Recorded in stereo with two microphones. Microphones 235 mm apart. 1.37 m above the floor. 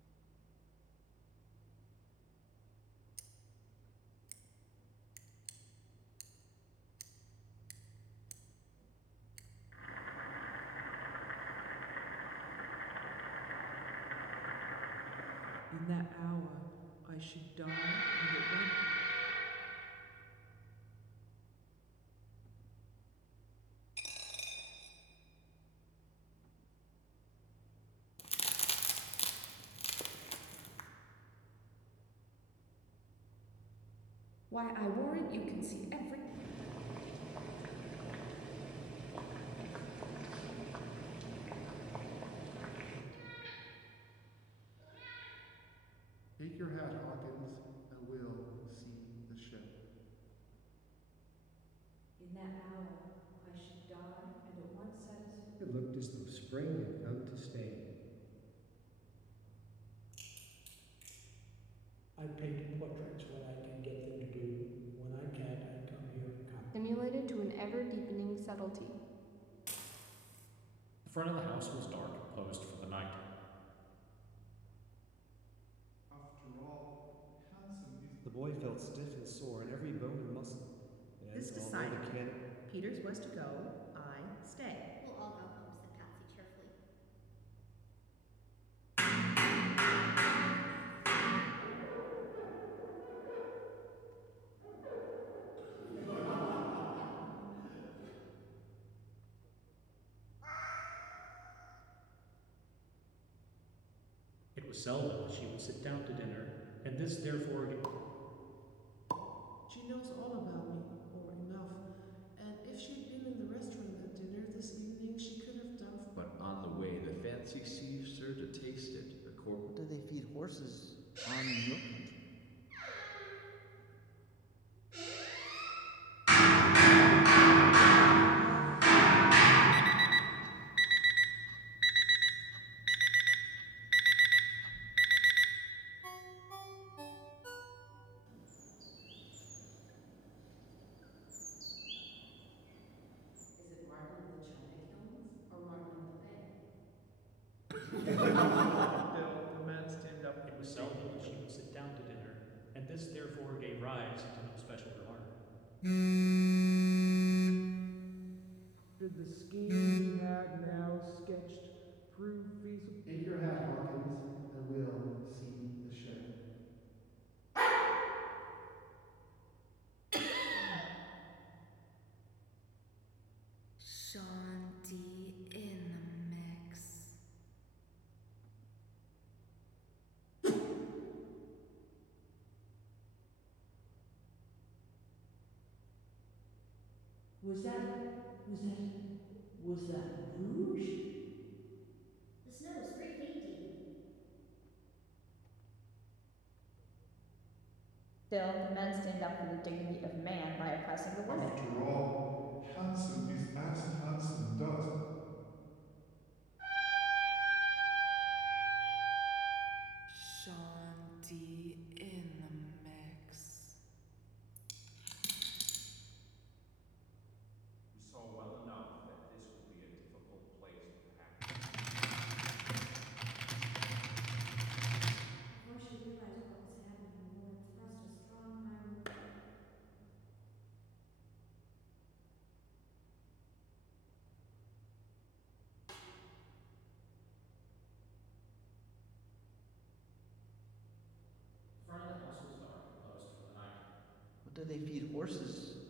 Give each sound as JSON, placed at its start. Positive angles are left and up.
{"t": 3.2, "sound": "scissors", "side_deg": -45, "distance_m": 0.6}
{"t": 9.7, "sound": "boiling", "side_deg": 60, "distance_m": 0.9}
{"t": 15.7, "sound": "a woman speaking", "side_deg": -70, "distance_m": 0.7}
{"t": 17.7, "sound": "an alarm", "side_deg": 50, "distance_m": 4.5}
{"t": 24.0, "sound": "a dropped coin", "side_deg": 25, "distance_m": 0.9}
{"t": 28.2, "sound": "a crack", "side_deg": 25, "distance_m": 0.6}
{"t": 34.5, "sound": "a woman speaking", "side_deg": 45, "distance_m": 1.1}
{"t": 36.3, "sound": "boiling", "side_deg": -5, "distance_m": 0.9}
{"t": 43.1, "sound": "a cat meowing", "side_deg": -30, "distance_m": 2.5}
{"t": 46.4, "sound": "a man speaking", "side_deg": 60, "distance_m": 1.1}
{"t": 52.2, "sound": "a woman speaking", "side_deg": 5, "distance_m": 3.0}
{"t": 55.6, "sound": "a man speaking", "side_deg": -60, "distance_m": 1.3}
{"t": 60.1, "sound": "a crack", "side_deg": -25, "distance_m": 2.5}
{"t": 62.2, "sound": "a man speaking", "side_deg": -25, "distance_m": 2.0}
{"t": 66.7, "sound": "a woman speaking", "side_deg": -15, "distance_m": 0.8}
{"t": 69.7, "sound": "dishes clattering", "side_deg": 30, "distance_m": 0.9}
{"t": 71.1, "sound": "a man speaking", "side_deg": -35, "distance_m": 1.1}
{"t": 76.1, "sound": "a man speaking", "side_deg": -50, "distance_m": 1.9}
{"t": 78.2, "sound": "a man speaking", "side_deg": -25, "distance_m": 0.8}
{"t": 81.3, "sound": "a woman speaking", "side_deg": -60, "distance_m": 1.1}
{"t": 85.0, "sound": "a woman speaking", "side_deg": 45, "distance_m": 1.4}
{"t": 89.0, "sound": "hammering", "side_deg": 10, "distance_m": 0.9}
{"t": 91.5, "sound": "a squeak", "side_deg": 80, "distance_m": 4.5}
{"t": 95.6, "sound": "laughter", "side_deg": 50, "distance_m": 3.5}
{"t": 100.4, "sound": "a cat meowing", "side_deg": 15, "distance_m": 0.7}
{"t": 104.6, "sound": "a man speaking", "side_deg": -55, "distance_m": 1.3}
{"t": 107.8, "sound": "a pop", "side_deg": -65, "distance_m": 0.7}
{"t": 109.7, "sound": "a woman speaking", "side_deg": 60, "distance_m": 1.2}
{"t": 116.2, "sound": "a man speaking", "side_deg": 70, "distance_m": 1.0}
{"t": 119.7, "sound": "a man speaking", "side_deg": 15, "distance_m": 0.5}
{"t": 121.2, "sound": "a squeak", "side_deg": -10, "distance_m": 4.0}
{"t": 126.3, "sound": "hammering", "side_deg": 90, "distance_m": 3.0}
{"t": 129.7, "sound": "an alarm clock", "side_deg": -5, "distance_m": 0.5}
{"t": 136.0, "sound": "a ringtone", "side_deg": 5, "distance_m": 0.9}
{"t": 138.3, "sound": "a bird", "side_deg": -60, "distance_m": 1.7}
{"t": 143.6, "sound": "a woman speaking", "side_deg": 65, "distance_m": 4.0}
{"t": 147.7, "sound": "laughter", "side_deg": -45, "distance_m": 0.7}
{"t": 149.1, "sound": "a woman speaking", "side_deg": -65, "distance_m": 1.2}
{"t": 150.5, "sound": "a man speaking", "side_deg": 0, "distance_m": 1.9}
{"t": 155.8, "sound": "a phone buzzing", "side_deg": 45, "distance_m": 0.7}
{"t": 159.0, "sound": "a woman speaking", "side_deg": -80, "distance_m": 0.6}
{"t": 163.1, "sound": "a man speaking", "side_deg": 45, "distance_m": 4.0}
{"t": 167.6, "sound": "a dog barking", "side_deg": 15, "distance_m": 4.0}
{"t": 170.1, "sound": "laughter", "side_deg": -40, "distance_m": 1.2}
{"t": 173.8, "sound": "a woman speaking", "side_deg": 50, "distance_m": 0.7}
{"t": 180.4, "sound": "a whoosh", "side_deg": 65, "distance_m": 0.9}
{"t": 187.4, "sound": "a woman speaking", "side_deg": 35, "distance_m": 1.7}
{"t": 192.4, "sound": "a woman speaking", "side_deg": 50, "distance_m": 3.0}
{"t": 198.3, "sound": "a woman speaking", "side_deg": 15, "distance_m": 0.8}
{"t": 201.3, "sound": "a man speaking", "side_deg": 30, "distance_m": 3.5}
{"t": 206.6, "sound": "a trumpet", "side_deg": 55, "distance_m": 3.5}
{"t": 210.1, "sound": "a woman speaking", "side_deg": -30, "distance_m": 0.8}
{"t": 214.6, "sound": "a dropped coin", "side_deg": 25, "distance_m": 0.7}
{"t": 217.9, "sound": "a man speaking", "side_deg": -15, "distance_m": 2.5}
{"t": 221.4, "sound": "typing on a keyboard", "side_deg": 5, "distance_m": 0.7}
{"t": 225.5, "sound": "a woman speaking", "side_deg": 55, "distance_m": 2.5}
{"t": 229.1, "sound": "a clap", "side_deg": 65, "distance_m": 0.9}
{"t": 235.9, "sound": "a snare drum", "side_deg": 15, "distance_m": 1.7}
{"t": 241.8, "sound": "a man speaking", "side_deg": 55, "distance_m": 5.0}
{"t": 244.4, "sound": "a man speaking", "side_deg": -5, "distance_m": 1.3}